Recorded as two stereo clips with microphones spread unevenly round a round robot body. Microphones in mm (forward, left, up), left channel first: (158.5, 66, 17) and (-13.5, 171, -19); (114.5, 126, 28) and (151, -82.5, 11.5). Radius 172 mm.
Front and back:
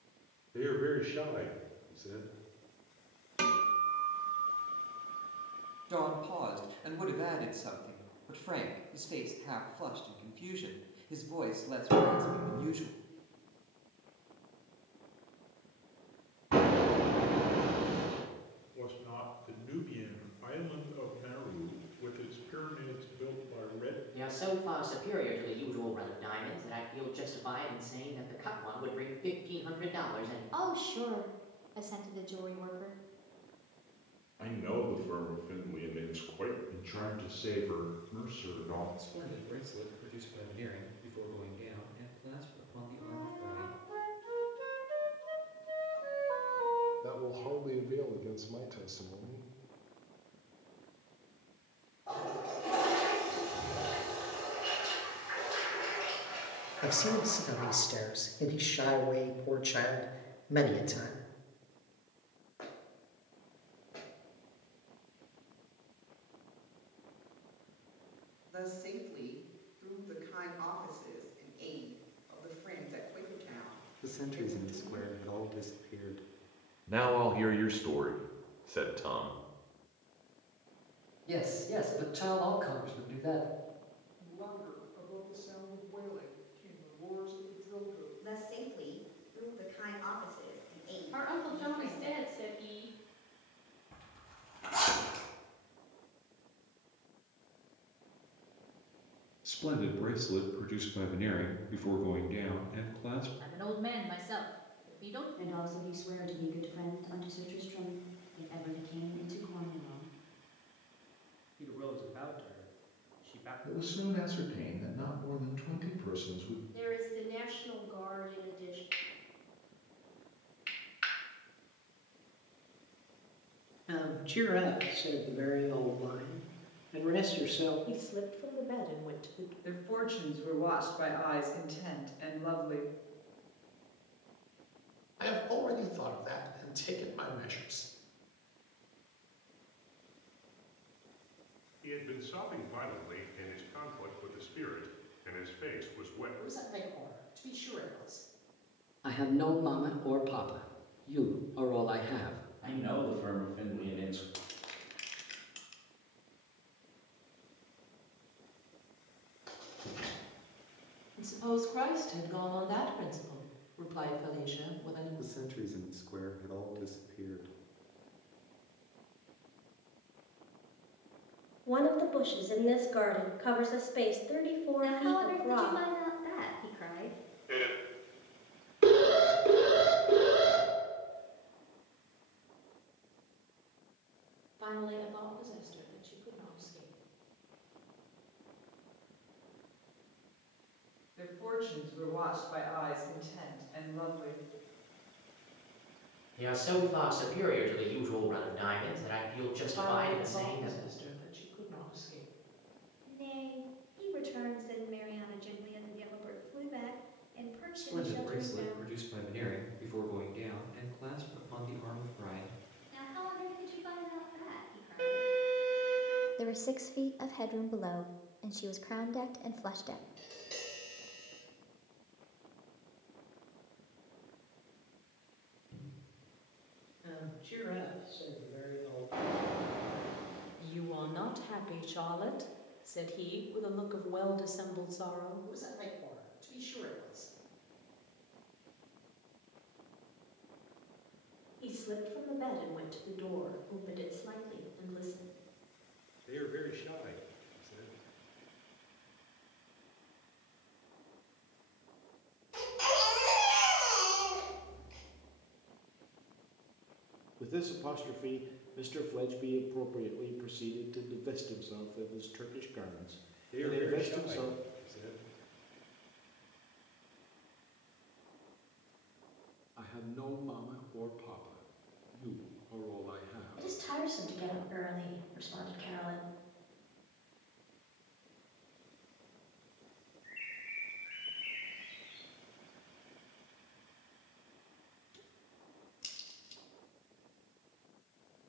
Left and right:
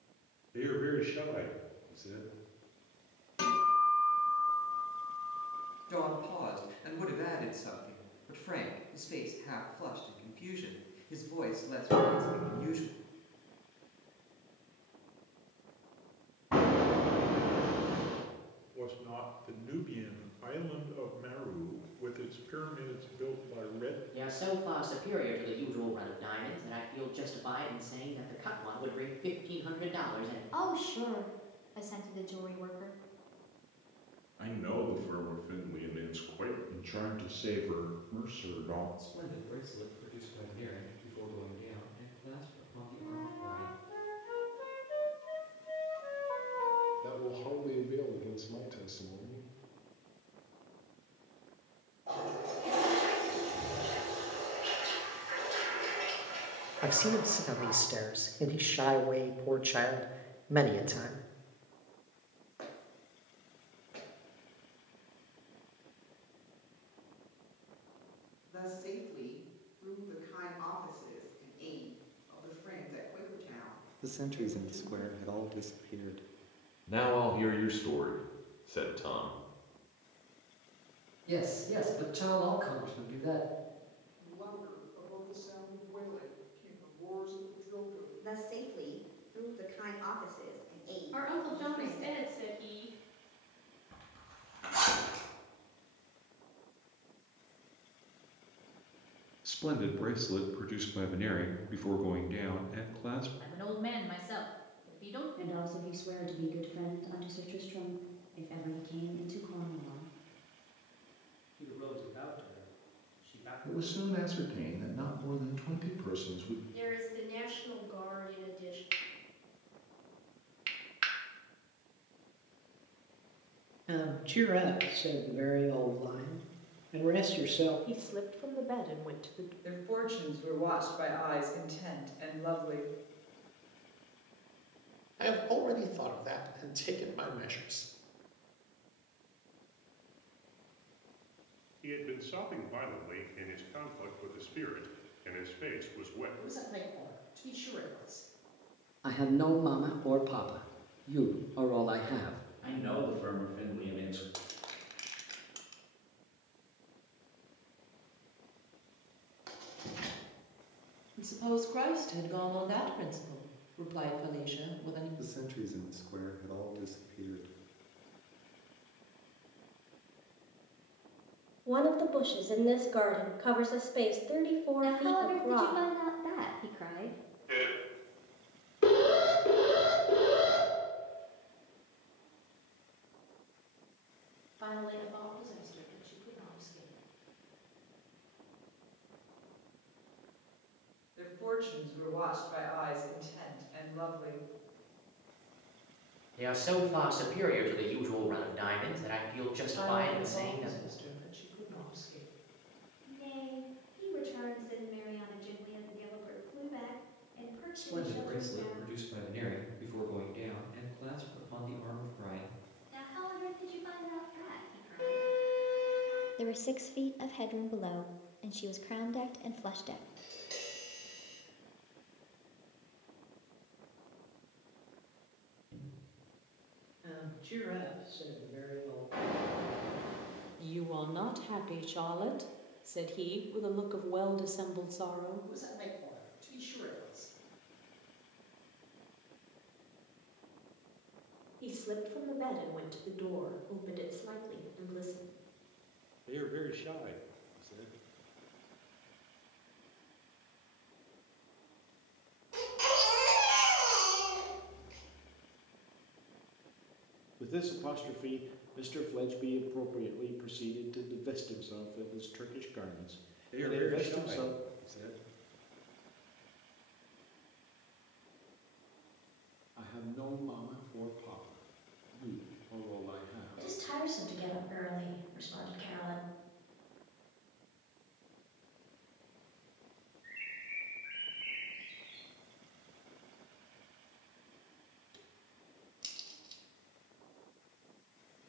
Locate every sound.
0.5 s a man speaking: 110° right, 1.2 m
3.4 s a guitar: 160° left, 0.9 m
5.9 s a woman speaking: 125° left, 0.9 m
11.9 s a piano: 170° right, 2.0 m
16.5 s an explosion: 170° right, 2 m
18.7 s a man speaking: 10° right, 2 m
24.1 s a man speaking: 105° right, 0.9 m
30.5 s a woman speaking: 170° left, 0.7 m
34.4 s a man speaking: 100° right, 1.2 m
36.7 s a man speaking: 60° right, 0.7 m
39.0 s a man speaking: 140° left, 1.8 m
43.0 s a flute: 160° left, 0.7 m
47.0 s a man speaking: 155° left, 0.7 m
52.1 s a toilet flushing: 110° right, 1.1 m
56.8 s a man speaking: 5° right, 0.8 m
62.6 s footsteps: 65° right, 2.5 m; by 64.1 s 75° right, 3.5 m
68.5 s a woman speaking: 160° left, 1.6 m
74.0 s a man speaking: 45° right, 0.6 m
76.9 s a man speaking: 110° left, 0.6 m
81.3 s a man speaking: 95° right, 2 m
84.2 s a woman speaking: 90° right, 3 m
88.2 s a woman speaking: 40° right, 2.5 m
91.1 s a woman speaking: 100° right, 1.5 m
93.9 s a zipper: 90° right, 2.5 m
99.5 s a man speaking: 10° left, 1.4 m
103.4 s a woman speaking: straight behind, 0.6 m
105.4 s a woman speaking: 45° right, 1.0 m
111.6 s a man speaking: 100° left, 1.2 m
113.6 s a man speaking: 25° right, 3 m
116.7 s a woman speaking: 80° right, 2.5 m
118.9 s cutlery clinking: 100° right, 0.6 m
123.9 s a man speaking: 85° right, 0.7 m
127.9 s a woman speaking: 5° right, 0.9 m
129.6 s a woman speaking: 35° right, 2.5 m
135.2 s a man speaking: 30° right, 1.4 m
141.8 s a man speaking: 45° right, 1.1 m
146.4 s a man speaking: 145° right, 1.2 m
149.0 s a man speaking: 75° right, 0.6 m
152.6 s a man speaking: 130° right, 2.5 m
154.3 s crushing: 5° right, 1.2 m
159.5 s writing: 85° right, 1.2 m
161.2 s a woman speaking: 55° right, 1.3 m
165.2 s a man speaking: 105° right, 0.8 m
171.7 s a woman speaking: 20° right, 1.2 m
174.8 s a woman speaking: 20° right, 0.8 m
177.5 s a man speaking: 90° right, 1.6 m
178.8 s an alarm: 150° left, 1.7 m
184.6 s a woman speaking: 155° right, 1.4 m
191.2 s a woman speaking: 90° right, 3 m
196.4 s a man speaking: 35° right, 3 m
199.7 s a woman speaking: 85° right, 3 m
203.1 s a woman speaking: 160° left, 1.3 m
207.8 s a man speaking: 105° right, 1.5 m
212.9 s a woman speaking: 145° right, 2.5 m
215.0 s a violin: 160° left, 0.9 m
216.4 s a woman speaking: 50° left, 0.5 m
220.2 s tapping: 95° right, 1.9 m
225.7 s a cupboard door: 45° right, 1.1 m
227.0 s a man speaking: 45° right, 2 m
229.1 s an explosion: 125° right, 2.5 m
230.6 s a woman speaking: 25° right, 0.9 m
235.4 s a man speaking: 125° right, 2.0 m
241.6 s a woman speaking: 40° right, 1.9 m
246.3 s a man speaking: 30° right, 0.7 m
252.5 s a baby crying: 90° right, 1.7 m
257.4 s a man speaking: 165° right, 0.5 m
263.5 s a man speaking: 85° right, 0.7 m
269.8 s a man speaking: 135° right, 0.7 m
273.6 s a woman speaking: 100° right, 3 m
280.2 s a bird: 45° right, 2.5 m
285.1 s a crack: 15° right, 1.3 m